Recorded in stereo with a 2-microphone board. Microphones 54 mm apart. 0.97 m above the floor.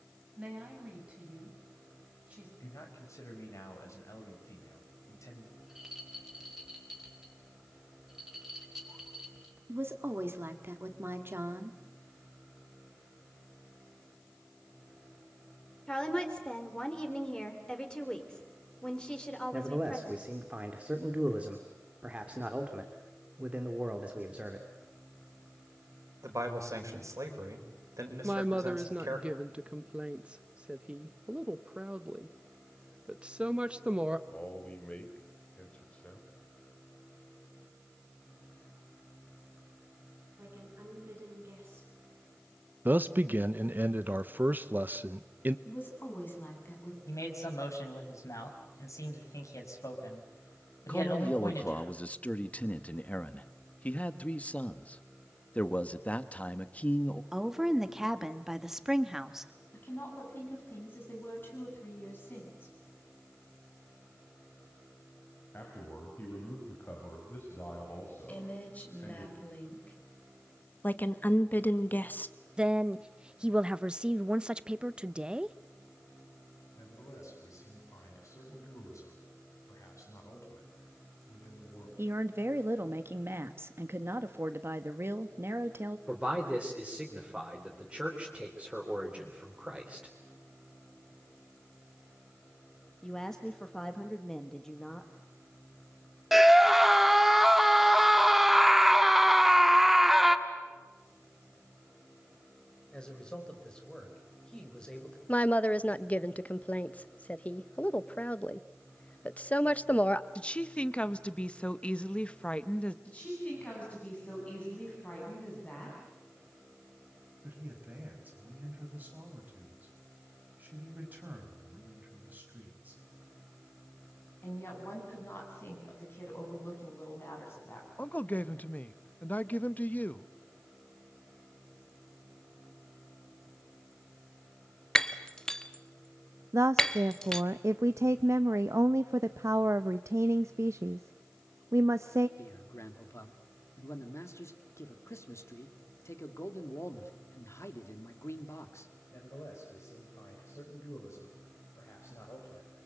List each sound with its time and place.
0.4 s a woman speaking: 25° right (ahead or behind), 7.5 m
2.6 s a man speaking: 75° left (ahead or behind), 5.5 m
5.6 s a rattle: 5° right (ahead or behind), 4 m
9.7 s a woman speaking: 45° right (ahead or behind), 2 m
15.9 s a woman speaking: 15° left (ahead or behind), 4 m
19.5 s a man speaking: 25° right (ahead or behind), 2 m
26.2 s a man speaking: 80° right, 4.5 m
28.2 s a woman speaking: 20° right (ahead or behind), 1.0 m
34.3 s a man speaking: 25° left (ahead or behind), 3.5 m
40.4 s a woman speaking: 45° right (ahead or behind), 9.5 m
42.9 s a man speaking: 40° right (ahead or behind), 0.9 m
45.6 s a woman speaking: 40° left (ahead or behind), 6.5 m
47.1 s a man speaking: 85° left, 5.5 m
50.9 s a man speaking: 25° left (ahead or behind), 1.2 m
57.3 s a woman speaking: 10° right (ahead or behind), 1.6 m
59.7 s a woman speaking: 45° left (ahead or behind), 9 m
65.5 s a man speaking: 40° left (ahead or behind), 5.5 m
68.3 s a woman speaking: 30° left (ahead or behind), 5.5 m
70.8 s a woman speaking: 35° left (ahead or behind), 1.1 m
72.6 s a woman speaking: 15° right (ahead or behind), 0.6 m
76.8 s a man speaking: 85° left, 9.5 m
82.0 s a woman speaking: 50° right (ahead or behind), 1.4 m
86.1 s a man speaking: 15° right (ahead or behind), 3.5 m
93.0 s a woman speaking: 10° left (ahead or behind), 1.5 m
96.3 s a scream: 5° right (ahead or behind), 1.8 m
102.9 s a man speaking: 15° left (ahead or behind), 4 m
105.3 s a woman speaking: 25° left (ahead or behind), 0.9 m
110.3 s a woman speaking: 20° left (ahead or behind), 0.9 m
113.0 s a woman speaking: 25° left (ahead or behind), 9.5 m
117.4 s a man speaking: 35° right (ahead or behind), 5.5 m
124.4 s a woman speaking: 50° left (ahead or behind), 9.5 m
128.0 s a man speaking: 30° left (ahead or behind), 0.8 m
134.9 s breaking glass: 15° left (ahead or behind), 0.9 m
136.5 s a woman speaking: 65° right (ahead or behind), 0.6 m
142.4 s a man speaking: 60° left (ahead or behind), 2.5 m
149.1 s a man speaking: 65° left (ahead or behind), 5 m